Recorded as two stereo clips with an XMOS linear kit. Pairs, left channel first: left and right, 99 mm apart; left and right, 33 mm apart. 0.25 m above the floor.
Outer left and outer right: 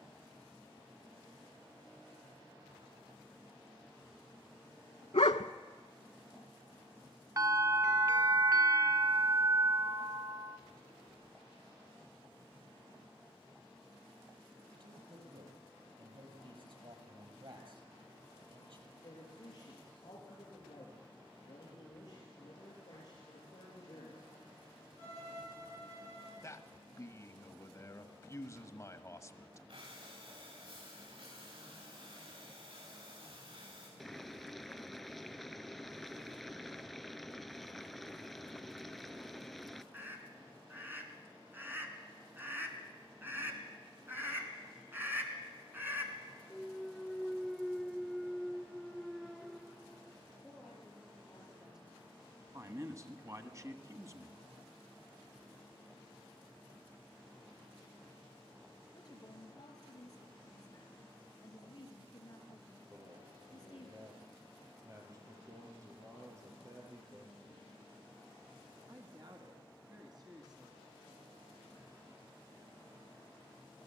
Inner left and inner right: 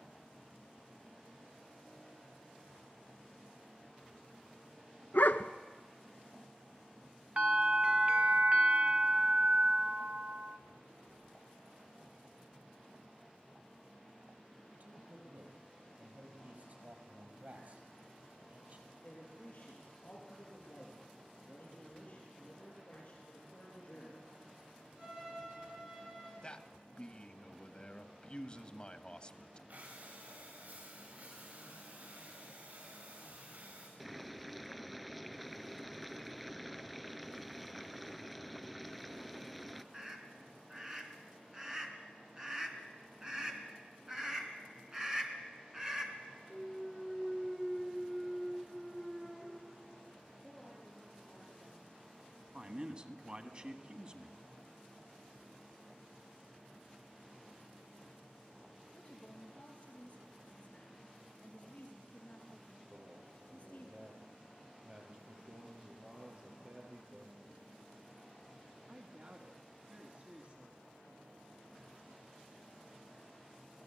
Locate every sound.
5.1 s a dog barking: 80° left, 0.7 m
7.4 s a bell: 35° right (ahead or behind), 0.9 m
11.1 s a splash: 30° left (ahead or behind), 5.5 m
14.7 s a man speaking: 60° right (ahead or behind), 5.5 m
19.0 s a man speaking: 40° left (ahead or behind), 5.5 m
25.0 s a violin: 40° right (ahead or behind), 8 m
26.4 s a man speaking: 30° left (ahead or behind), 1.1 m
29.7 s breathing: 65° right (ahead or behind), 9 m
34.0 s boiling: centre (ahead or behind), 0.7 m
39.9 s a scream: 20° right (ahead or behind), 3.5 m
46.5 s a clunk: centre (ahead or behind), 0.5 m
50.4 s a woman speaking: 10° right (ahead or behind), 7 m
52.5 s a man speaking: 30° right (ahead or behind), 1.4 m
58.9 s a woman speaking: 40° left (ahead or behind), 4 m
62.9 s a man speaking: 35° right (ahead or behind), 5.5 m
68.9 s a woman speaking: 45° right (ahead or behind), 1.8 m